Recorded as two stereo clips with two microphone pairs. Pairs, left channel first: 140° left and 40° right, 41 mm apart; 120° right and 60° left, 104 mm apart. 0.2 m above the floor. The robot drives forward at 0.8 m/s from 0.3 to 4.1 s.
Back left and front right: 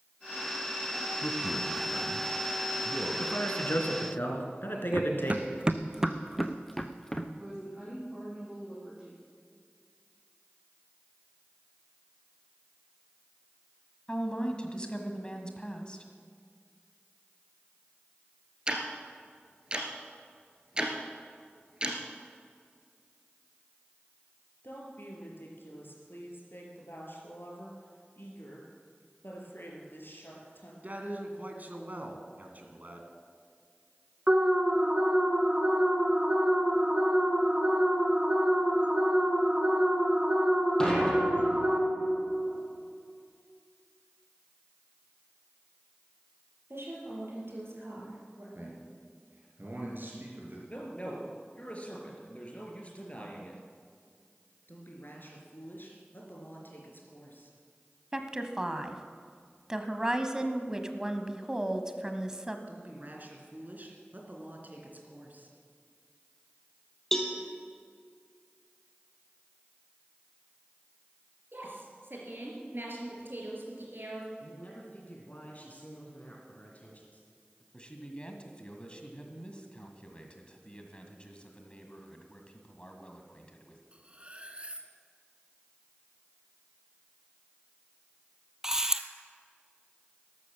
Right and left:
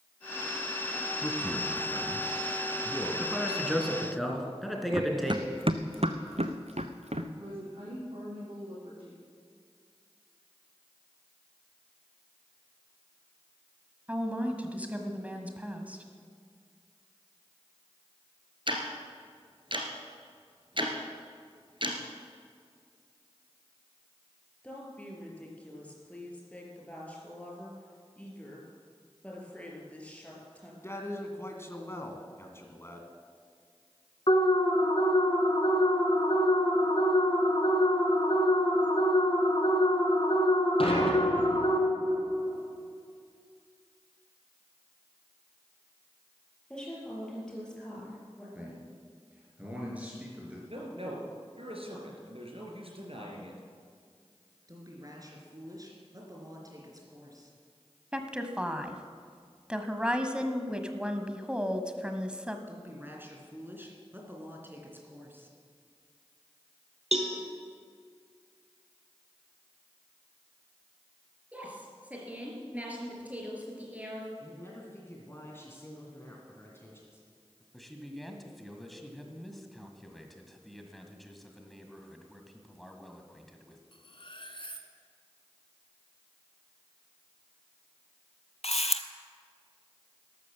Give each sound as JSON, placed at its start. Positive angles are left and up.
{"t": 1.2, "sound": "a man speaking", "azimuth_deg": -170, "distance_m": 1.4}
{"t": 3.2, "sound": "a man speaking", "azimuth_deg": 140, "distance_m": 2.0}
{"t": 4.9, "sound": "running footsteps", "azimuth_deg": 5, "distance_m": 1.1}
{"t": 7.4, "sound": "a woman speaking", "azimuth_deg": 30, "distance_m": 8.0}
{"t": 14.1, "sound": "a woman speaking", "azimuth_deg": 115, "distance_m": 1.6}
{"t": 18.7, "sound": "ticking", "azimuth_deg": 25, "distance_m": 1.9}
{"t": 24.6, "sound": "a woman speaking", "azimuth_deg": 165, "distance_m": 3.5}
{"t": 30.8, "sound": "a man speaking", "azimuth_deg": -60, "distance_m": 2.0}
{"t": 34.3, "sound": "an alarm", "azimuth_deg": -100, "distance_m": 2.0}
{"t": 40.8, "sound": "dishes clattering", "azimuth_deg": -145, "distance_m": 4.5}
{"t": 46.7, "sound": "a woman speaking", "azimuth_deg": -35, "distance_m": 5.0}
{"t": 48.5, "sound": "a man speaking", "azimuth_deg": -15, "distance_m": 4.0}
{"t": 50.7, "sound": "a man speaking", "azimuth_deg": 85, "distance_m": 3.5}
{"t": 54.7, "sound": "a woman speaking", "azimuth_deg": 115, "distance_m": 3.5}
{"t": 58.1, "sound": "a woman speaking", "azimuth_deg": -5, "distance_m": 1.1}
{"t": 62.7, "sound": "a woman speaking", "azimuth_deg": -5, "distance_m": 3.0}
{"t": 67.1, "sound": "a cowbell", "azimuth_deg": 60, "distance_m": 2.0}
{"t": 71.5, "sound": "a woman speaking", "azimuth_deg": -15, "distance_m": 4.5}
{"t": 74.4, "sound": "a man speaking", "azimuth_deg": 180, "distance_m": 2.5}
{"t": 77.7, "sound": "a man speaking", "azimuth_deg": 155, "distance_m": 1.7}
{"t": 83.9, "sound": "cutlery clinking", "azimuth_deg": -95, "distance_m": 1.2}
{"t": 88.6, "sound": "a camera shutter", "azimuth_deg": -115, "distance_m": 0.8}